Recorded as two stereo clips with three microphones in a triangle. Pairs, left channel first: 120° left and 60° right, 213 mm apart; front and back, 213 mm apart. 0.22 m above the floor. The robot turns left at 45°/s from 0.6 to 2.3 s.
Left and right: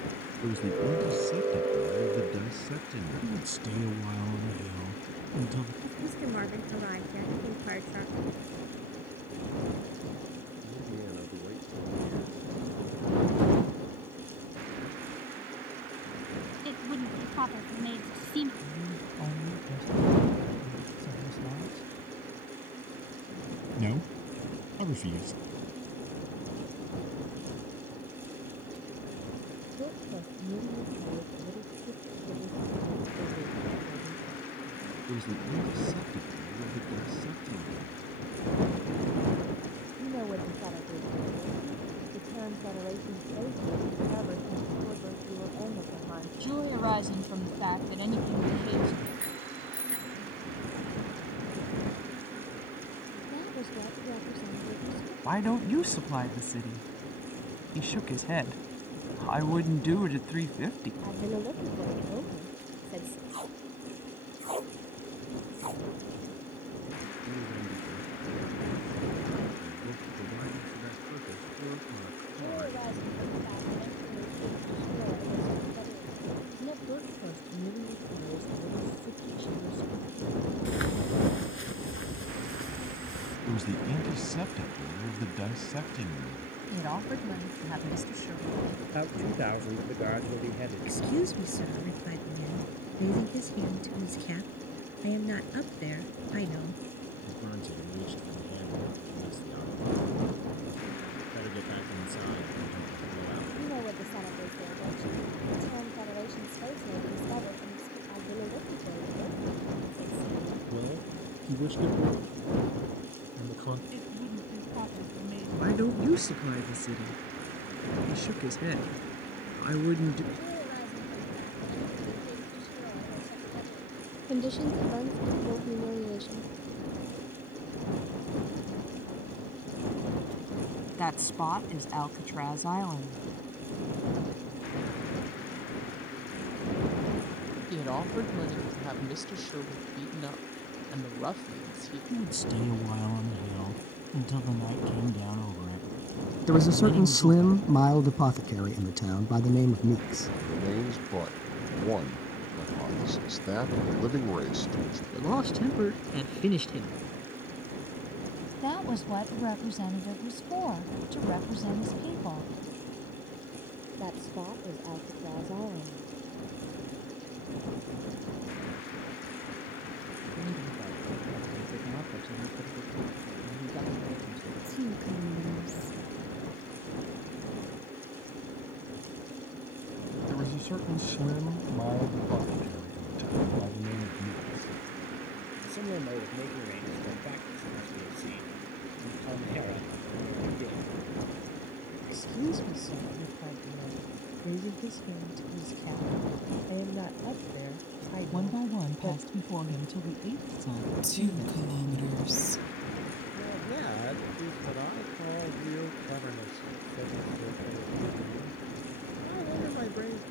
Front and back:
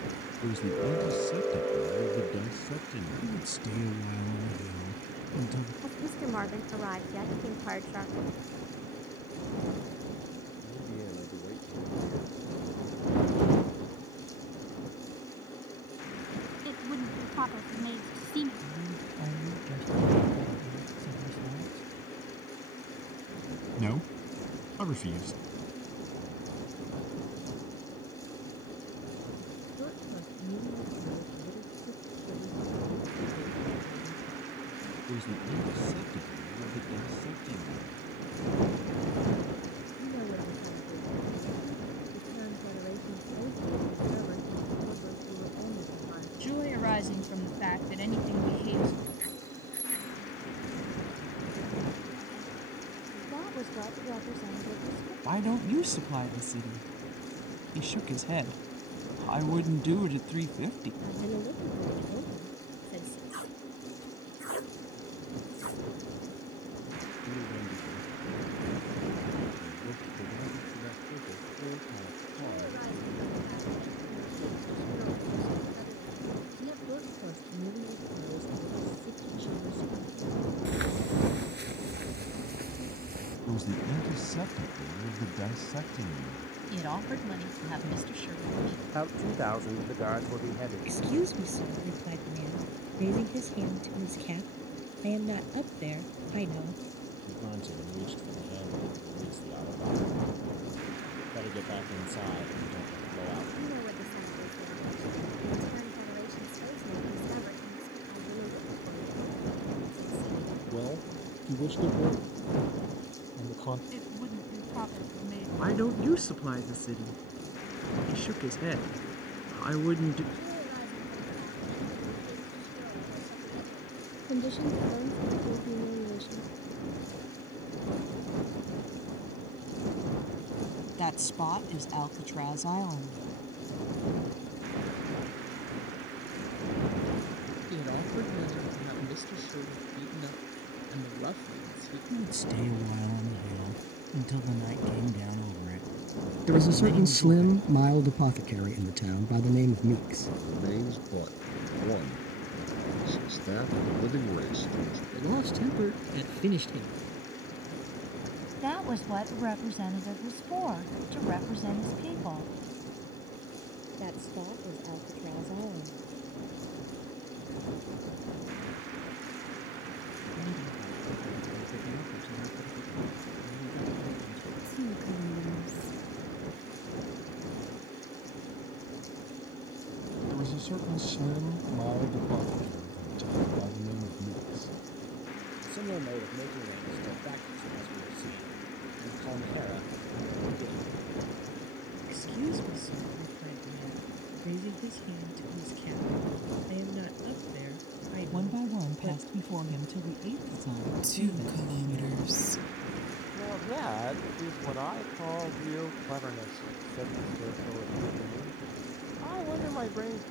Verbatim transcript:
It was the oldest septic well of the Dense septum. We would stay a while on the hill until... Has Mister Marvin arrived yet? Inquired Sharkey. Indiana, the wait for years. It wouldn't be proper for maids to see me. You've only just said Miss Lawrence? No, I refused. It was the oldest septic well of the Dense septum. You know what the septic is. The term Federation space was discovered since the Clippers were only a month. Joy arising from the fact that anything we hate. That was what the representative was. Why don't you supply the city? He shook his head. I wouldn't do it at three fifty. I've been looking for it open, said Sis. It was the antiseptic order of the dissecting room. It offered money to have Mister Sherwood. About two thousand of the guards were beheaded. Excuse me, sir, replied the man, raising his hand to his cap. I am not up there, I know. He grunted and reached for the handle and released the auto. Try to get back inside and don't blow out. You know what the Senate is there, don't you? The term Federation space name discovered since I've really looking for it. Said Celia. Well, he wished it were. And the con- It wouldn't be proper for me. Why don't you supply the city? He shook his head. I wouldn't do... Conditions of unspeakable humiliation. That spot is Alcatraz Island. He had offered money to have Mister Sherwood beaten up, and the ruffians he would stay a while on the hill until the night came down over it. There was a certain slim, mild apothecary in the town by the name of Meeks. There remains but one hypothesis, that of the living race to which the lost temper had finished him. That was what a representative was for, to represent his people. That spot was Alcatraz Island. There was a certain slim, mild apothecary in the town by the name of Meeks. A similar mode of making rings to practice, as we have seen, in Palmyra and Gill. Excuse me, sir, replied the man, raising his hand to his cap. I am not up there. I one by one passed before him till the eighth sun. Two kilometers. Well, that is what I call real cleverness, said Mister I wonder my brain's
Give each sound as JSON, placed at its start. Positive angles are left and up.
{"t": 0.4, "sound": "a man speaking", "azimuth_deg": 20}
{"t": 3.2, "sound": "a man speaking", "azimuth_deg": -15}
{"t": 5.8, "sound": "a woman speaking", "azimuth_deg": -100}
{"t": 10.6, "sound": "a man speaking", "azimuth_deg": -35}
{"t": 16.6, "sound": "a woman speaking", "azimuth_deg": -115}
{"t": 18.6, "sound": "a man speaking", "azimuth_deg": -175}
{"t": 23.8, "sound": "a man speaking", "azimuth_deg": -85}
{"t": 29.8, "sound": "a woman speaking", "azimuth_deg": 0}
{"t": 35.1, "sound": "a man speaking", "azimuth_deg": -125}
{"t": 40.0, "sound": "a woman speaking", "azimuth_deg": 20}
{"t": 46.4, "sound": "a woman speaking", "azimuth_deg": -5}
{"t": 49.1, "sound": "a bicycle bell", "azimuth_deg": -80}
{"t": 53.3, "sound": "a woman speaking", "azimuth_deg": 75}
{"t": 55.2, "sound": "a woman speaking", "azimuth_deg": -165}
{"t": 61.0, "sound": "a woman speaking", "azimuth_deg": 20}
{"t": 63.3, "sound": "tape being pulled", "azimuth_deg": 5}
{"t": 67.2, "sound": "a man speaking", "azimuth_deg": -45}
{"t": 72.4, "sound": "a woman speaking", "azimuth_deg": 180}
{"t": 76.9, "sound": "a woman speaking", "azimuth_deg": 150}
{"t": 80.7, "sound": "footsteps", "azimuth_deg": 150}
{"t": 83.5, "sound": "a man speaking", "azimuth_deg": 35}
{"t": 86.7, "sound": "a woman speaking", "azimuth_deg": -105}
{"t": 88.9, "sound": "a man speaking", "azimuth_deg": -105}
{"t": 90.8, "sound": "a woman speaking", "azimuth_deg": 120}
{"t": 97.3, "sound": "a man speaking", "azimuth_deg": 115}
{"t": 103.6, "sound": "a woman speaking", "azimuth_deg": -175}
{"t": 108.1, "sound": "a woman speaking", "azimuth_deg": 175}
{"t": 110.7, "sound": "a man speaking", "azimuth_deg": -60}
{"t": 113.9, "sound": "a woman speaking", "azimuth_deg": -80}
{"t": 115.6, "sound": "a woman speaking", "azimuth_deg": -85}
{"t": 120.3, "sound": "a woman speaking", "azimuth_deg": 160}
{"t": 124.3, "sound": "a woman speaking", "azimuth_deg": 30}
{"t": 131.0, "sound": "a woman speaking", "azimuth_deg": 40}
{"t": 137.7, "sound": "a woman speaking", "azimuth_deg": -150}
{"t": 142.1, "sound": "a man speaking", "azimuth_deg": 175}
{"t": 146.5, "sound": "a man speaking", "azimuth_deg": -170}
{"t": 150.4, "sound": "a man speaking", "azimuth_deg": 30}
{"t": 155.1, "sound": "a man speaking", "azimuth_deg": -155}
{"t": 158.6, "sound": "a woman speaking", "azimuth_deg": 110}
{"t": 164.0, "sound": "a woman speaking", "azimuth_deg": -130}
{"t": 170.3, "sound": "a man speaking", "azimuth_deg": 10}
{"t": 174.6, "sound": "a woman speaking", "azimuth_deg": -20}
{"t": 180.3, "sound": "a man speaking", "azimuth_deg": -170}
{"t": 185.6, "sound": "a man speaking", "azimuth_deg": -115}
{"t": 192.0, "sound": "a woman speaking", "azimuth_deg": -165}
{"t": 198.3, "sound": "a woman speaking", "azimuth_deg": 165}
{"t": 201.0, "sound": "a woman speaking", "azimuth_deg": 160}
{"t": 203.3, "sound": "a man speaking", "azimuth_deg": 85}